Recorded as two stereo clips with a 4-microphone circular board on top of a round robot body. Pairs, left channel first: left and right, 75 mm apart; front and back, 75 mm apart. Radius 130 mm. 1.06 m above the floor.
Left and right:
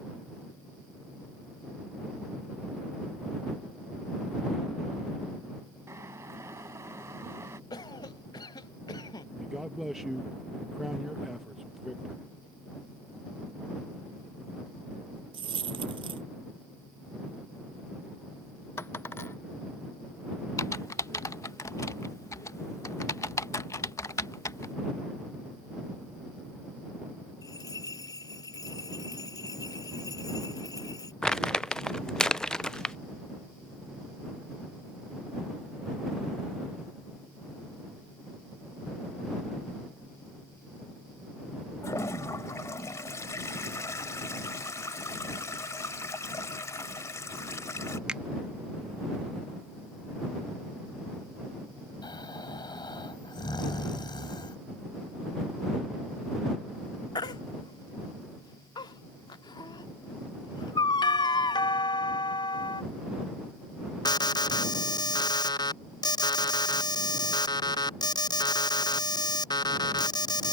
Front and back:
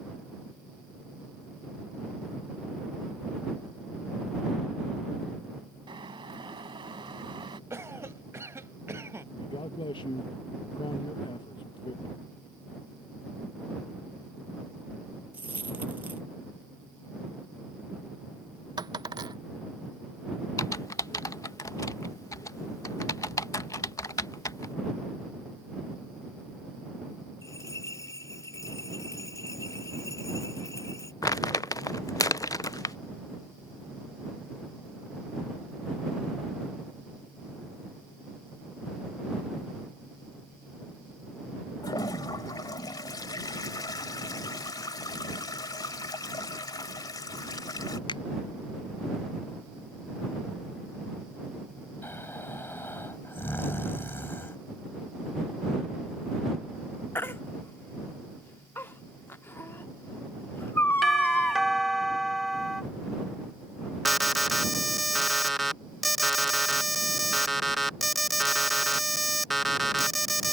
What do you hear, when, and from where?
5.9 s boiling: 150° right
7.7 s a cough: 125° left
9.3 s a man speaking: 5° right
15.3 s a dropped coin: 105° right
18.8 s a dropped coin: 150° left
20.6 s typing on a keyboard: 45° left
27.4 s a bell: 50° left
31.2 s crumpling: 10° left
41.8 s a toilet flushing: 40° left
48.1 s a finger snap: 10° right
52.0 s snoring: 65° left
57.1 s a baby crying: 60° left
61.0 s a doorbell: 90° left
64.0 s an alarm: 90° left